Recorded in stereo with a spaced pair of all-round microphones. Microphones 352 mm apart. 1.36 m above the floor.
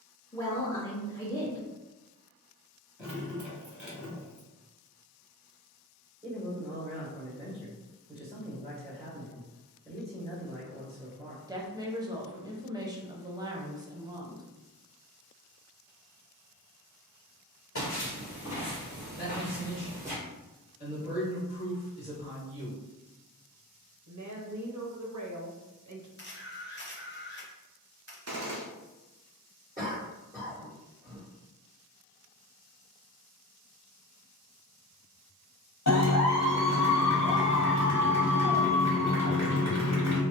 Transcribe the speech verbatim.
Well, I, I did. You've been looking all around for an adventure, which is something you'd like to have happen to him, but you've seen nothing like one so far. Death may result from inflammation of the larynx and lung. That makes an issue, and the burden of proof is upon you. The man leaned over the rail and...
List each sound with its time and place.
0.3 s a woman speaking: 10° left (ahead or behind), 0.7 m
3.0 s dripping: 5° right (ahead or behind), 1.9 m
6.2 s a man speaking: 20° right (ahead or behind), 1.7 m
11.5 s a woman speaking: 10° right (ahead or behind), 0.6 m
17.8 s footsteps: 40° left (ahead or behind), 1.7 m; by 20.1 s 20° right (ahead or behind), 2 m
19.1 s a man speaking: 20° right (ahead or behind), 1.6 m
24.1 s a woman speaking: 55° right (ahead or behind), 0.5 m
26.2 s a camera shutter: 30° left (ahead or behind), 0.7 m
28.3 s a gunshot: 45° right (ahead or behind), 0.6 m
29.8 s a cough: 20° right (ahead or behind), 1.6 m
35.9 s a clap: 50° left (ahead or behind), 1.1 m